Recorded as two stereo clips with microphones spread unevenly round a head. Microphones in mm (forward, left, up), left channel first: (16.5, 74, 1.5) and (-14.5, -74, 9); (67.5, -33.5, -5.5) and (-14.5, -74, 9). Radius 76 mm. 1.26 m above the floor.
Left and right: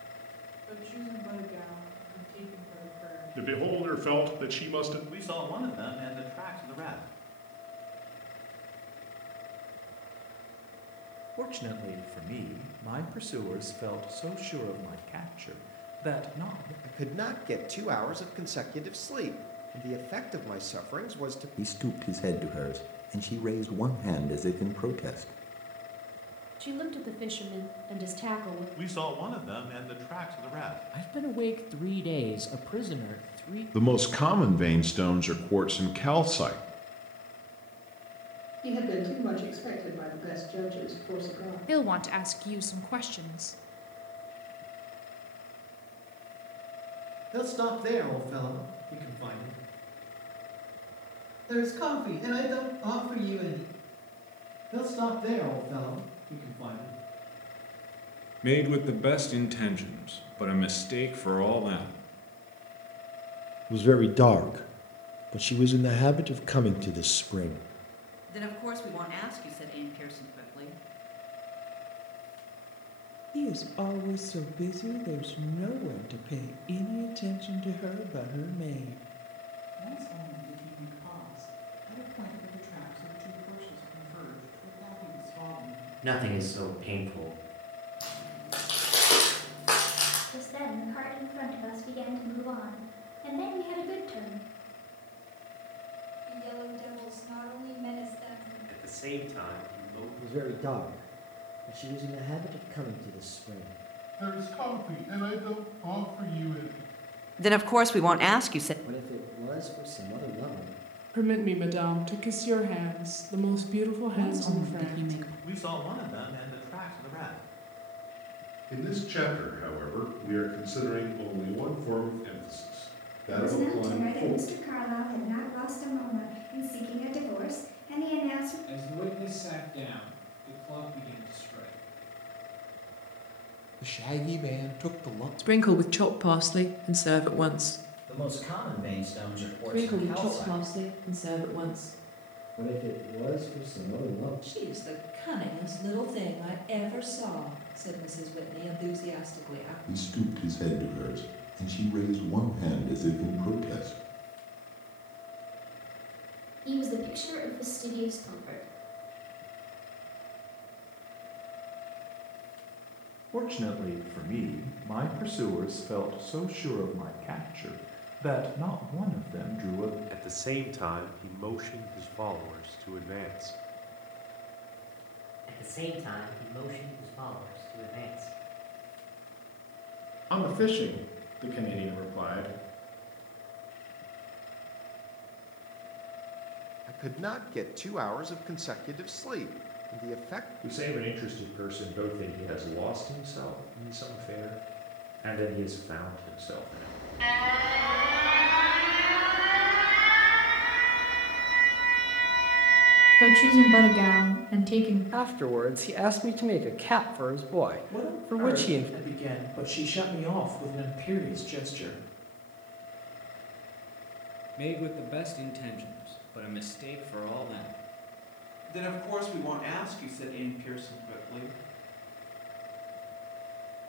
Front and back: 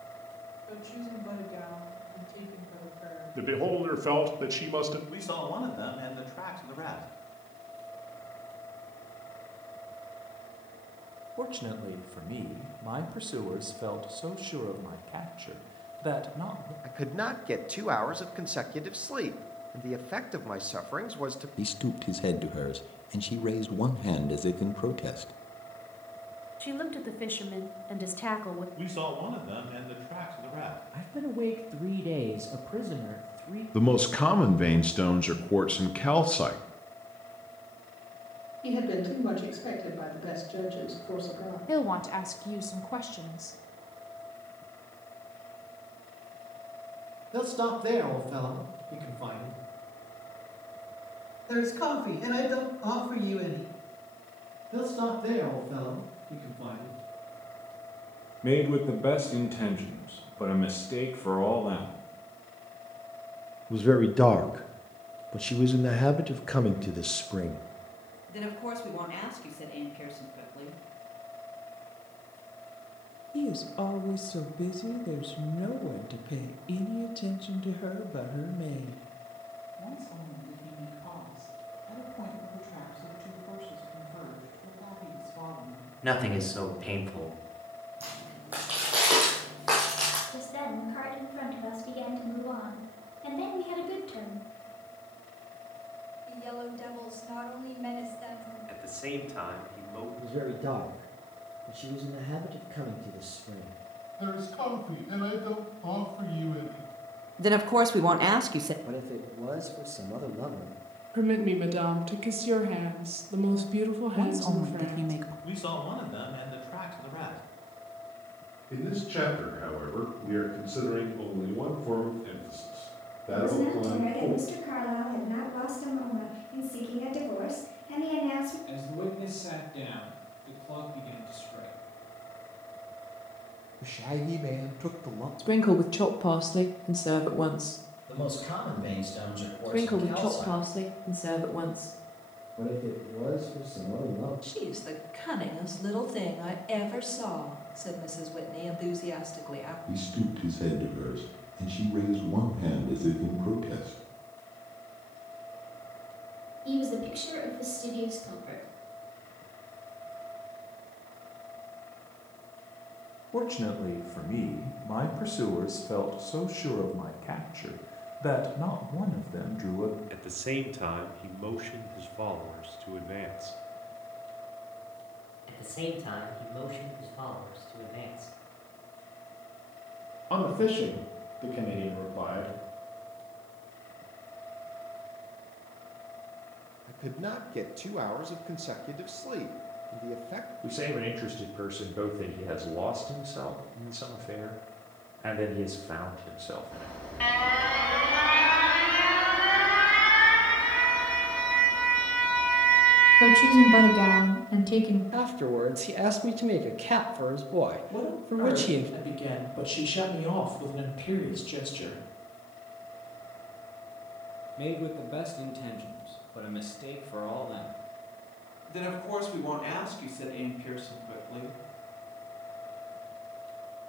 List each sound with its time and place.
0.7 s a woman speaking: 25° right, 4 m
3.4 s a man speaking: 100° right, 1.3 m
5.1 s a man speaking: 25° right, 1.9 m
11.4 s a man speaking: 120° right, 1.0 m
16.8 s a man speaking: 70° right, 0.8 m
21.6 s a man speaking: 5° left, 0.6 m
26.6 s a woman speaking: 45° right, 1.1 m
28.8 s a man speaking: 165° left, 1.5 m
30.9 s a man speaking: 135° left, 0.5 m
33.7 s a man speaking: 5° left, 0.6 m
38.6 s a woman speaking: 15° left, 4 m
41.7 s a woman speaking: 80° left, 0.5 m
47.3 s a man speaking: 120° right, 2.5 m
51.5 s a man speaking: 30° right, 4.5 m
54.7 s a man speaking: 160° right, 2 m
58.4 s a man speaking: 105° left, 0.9 m
63.7 s a man speaking: 100° left, 0.5 m
68.3 s a woman speaking: 65° left, 1.5 m
73.3 s a woman speaking: 35° left, 0.9 m
79.8 s a woman speaking: 65° left, 2.5 m
86.0 s a man speaking: 60° right, 2.5 m
88.0 s footsteps: 135° left, 3.5 m; by 90.2 s 115° left, 3 m
90.3 s a woman speaking: 15° left, 4 m
96.3 s a woman speaking: 50° right, 4 m
98.7 s a man speaking: 80° right, 3 m
100.2 s a man speaking: 170° right, 1.0 m
104.2 s a man speaking: straight ahead, 6 m
107.4 s a woman speaking: 165° left, 0.5 m
108.8 s a man speaking: 90° right, 1.4 m
111.1 s a woman speaking: 150° right, 1.2 m
114.1 s a woman speaking: 90° right, 1.3 m
115.4 s a man speaking: 5° left, 1.7 m
118.7 s a man speaking: 110° left, 4 m
123.3 s a woman speaking: 45° left, 2 m
128.7 s a man speaking: 15° left, 2.5 m
133.8 s a man speaking: 130° left, 0.8 m
135.4 s a woman speaking: 90° left, 0.6 m
138.1 s a man speaking: straight ahead, 6 m
139.7 s a woman speaking: 45° right, 1.0 m
142.6 s a man speaking: 120° left, 1.5 m
144.4 s a woman speaking: 55° right, 3 m
149.9 s a man speaking: 145° left, 1.9 m
156.7 s a woman speaking: 170° right, 3 m
163.3 s a man speaking: 20° right, 1.1 m
170.1 s a man speaking: 170° right, 0.9 m
175.5 s a man speaking: 5° left, 4 m
180.3 s a man speaking: 80° left, 1.6 m
186.9 s a man speaking: 170° left, 0.8 m
190.6 s a man speaking: 90° right, 1.3 m
196.7 s an alarm: 50° right, 4 m
203.2 s a woman speaking: 10° right, 1.7 m
205.1 s a man speaking: straight behind, 0.8 m
207.9 s a woman speaking: 10° left, 3 m
214.6 s a man speaking: 65° left, 1.1 m
218.7 s a woman speaking: 35° left, 2.5 m